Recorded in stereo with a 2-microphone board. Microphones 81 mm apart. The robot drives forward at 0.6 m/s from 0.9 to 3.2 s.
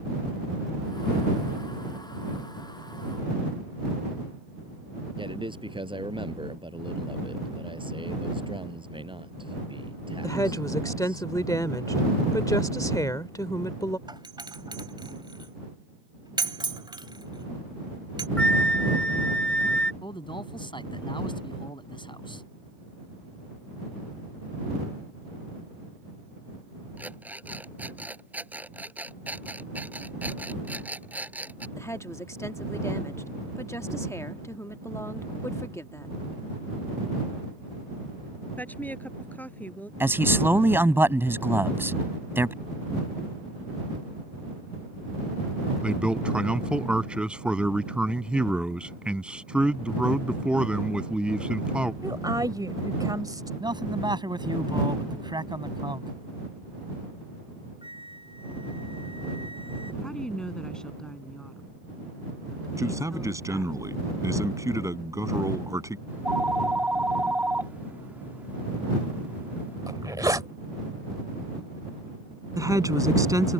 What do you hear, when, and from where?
5.2 s a man speaking: 85° right
10.2 s a woman speaking: 45° left (ahead or behind)
14.1 s a doorbell: 60° right (ahead or behind)
18.4 s a flute: 15° left (ahead or behind)
20.0 s a man speaking: 75° left (ahead or behind)
27.0 s an alarm clock: 20° right (ahead or behind)
31.8 s a woman speaking: 35° left (ahead or behind)
38.6 s a woman speaking: 20° left (ahead or behind)
40.0 s a man speaking: 25° right (ahead or behind)
45.8 s a man speaking: 10° right (ahead or behind)
52.0 s a woman speaking: 50° right (ahead or behind)
53.6 s a man speaking: 60° right (ahead or behind)
57.8 s a flute: 85° right
60.0 s a woman speaking: 10° left (ahead or behind)
62.8 s a man speaking: 40° right (ahead or behind)
66.1 s a phone ringing: 20° right (ahead or behind)
69.9 s a zipper: 45° right (ahead or behind)
72.6 s a woman speaking: 40° right (ahead or behind)